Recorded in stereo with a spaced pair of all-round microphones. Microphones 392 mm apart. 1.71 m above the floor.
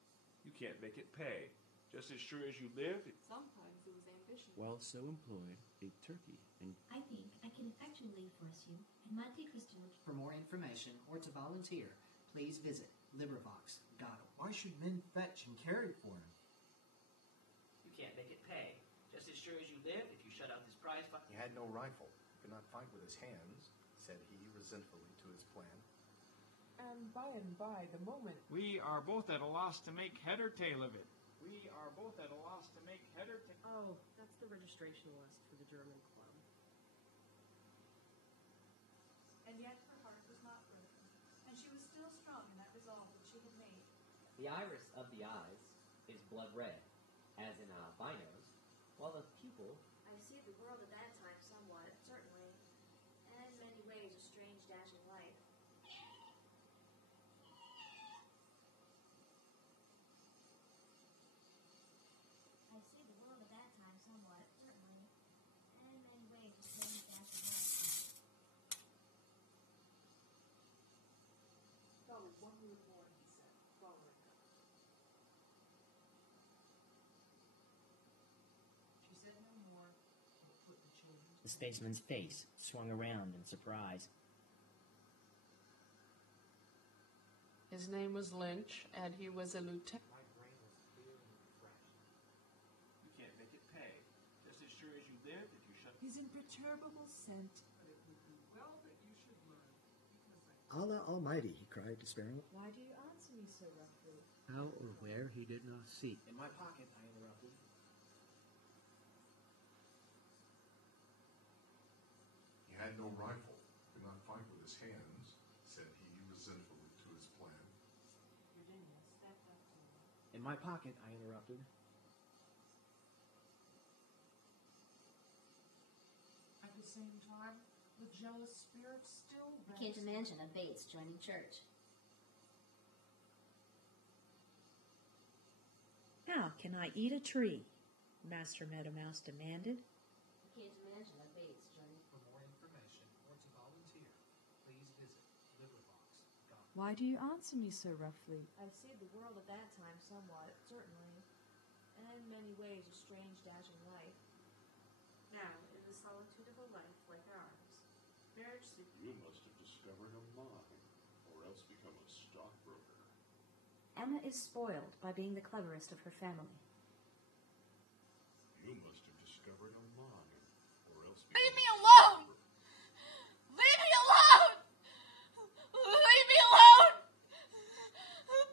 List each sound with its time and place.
0.4 s a man speaking: centre (ahead or behind), 2.0 m
3.2 s a woman speaking: 55° left (ahead or behind), 3.5 m
4.6 s a man speaking: 25° right (ahead or behind), 0.6 m
6.9 s a woman speaking: 55° left (ahead or behind), 8 m
10.1 s a man speaking: 85° left, 3 m
14.4 s a man speaking: 70° right (ahead or behind), 1.7 m
17.8 s a man speaking: 45° left (ahead or behind), 4.5 m
21.3 s a man speaking: 5° left (ahead or behind), 1.9 m
26.8 s a woman speaking: 10° right (ahead or behind), 1.6 m
28.5 s a man speaking: 50° left (ahead or behind), 0.7 m
31.4 s a man speaking: 10° left (ahead or behind), 2.5 m
33.6 s a woman speaking: 35° right (ahead or behind), 1.4 m
39.5 s a woman speaking: 45° left (ahead or behind), 6 m
44.4 s a man speaking: 10° right (ahead or behind), 2.5 m
50.0 s a woman speaking: 25° left (ahead or behind), 5.5 m
55.8 s a squeak: 35° left (ahead or behind), 4.5 m
62.7 s a woman speaking: 55° left (ahead or behind), 8.5 m
66.6 s tape being pulled: 50° left (ahead or behind), 0.9 m
72.1 s a woman speaking: 20° left (ahead or behind), 5 m
79.0 s a woman speaking: 50° left (ahead or behind), 7.5 m
81.4 s a man speaking: 20° left (ahead or behind), 0.8 m
87.7 s a woman speaking: centre (ahead or behind), 1.8 m
90.1 s a man speaking: 20° left (ahead or behind), 5.5 m
93.0 s a man speaking: 70° right (ahead or behind), 2.5 m
96.0 s a woman speaking: 50° right (ahead or behind), 1.5 m
97.8 s a woman speaking: 55° left (ahead or behind), 8 m
100.7 s a man speaking: 30° left (ahead or behind), 0.7 m
102.5 s a woman speaking: 20° right (ahead or behind), 3 m
104.5 s a man speaking: 40° right (ahead or behind), 0.6 m
106.3 s a man speaking: 20° left (ahead or behind), 3.5 m
112.7 s a man speaking: 40° left (ahead or behind), 6 m
118.5 s a woman speaking: 55° left (ahead or behind), 4.5 m
120.3 s a man speaking: centre (ahead or behind), 1.2 m
126.6 s a woman speaking: 30° left (ahead or behind), 9.5 m
129.7 s a woman speaking: 55° left (ahead or behind), 2.5 m
136.3 s a woman speaking: 20° right (ahead or behind), 0.9 m
140.4 s a woman speaking: 35° left (ahead or behind), 7 m
142.1 s a man speaking: 45° left (ahead or behind), 7 m
146.8 s a woman speaking: 60° left (ahead or behind), 0.6 m
148.6 s a woman speaking: 15° right (ahead or behind), 2.5 m
155.3 s a woman speaking: 35° left (ahead or behind), 7 m
158.9 s a man speaking: 15° left (ahead or behind), 4 m
164.0 s a woman speaking: 5° right (ahead or behind), 2 m
168.5 s a man speaking: 60° left (ahead or behind), 1.8 m
171.3 s a shout: 65° right (ahead or behind), 0.8 m